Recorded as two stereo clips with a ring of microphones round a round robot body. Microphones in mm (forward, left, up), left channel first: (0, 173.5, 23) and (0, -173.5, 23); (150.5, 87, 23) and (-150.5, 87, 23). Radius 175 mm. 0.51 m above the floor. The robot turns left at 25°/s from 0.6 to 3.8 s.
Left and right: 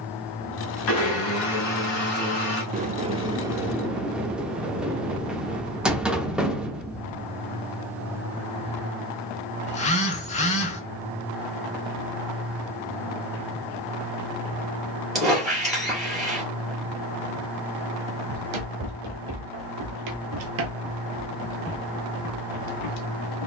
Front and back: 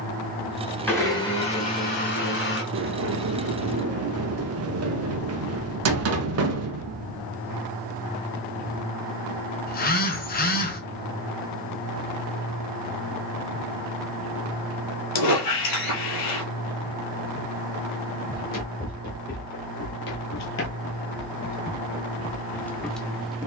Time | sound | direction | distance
0.9 | a blender | 85° left | 1.9 m
2.7 | a sliding door | 150° right | 0.5 m
9.7 | a phone buzzing | 35° left | 0.8 m
15.2 | a squeak | straight ahead | 2 m
18.3 | running footsteps | 65° right | 1.7 m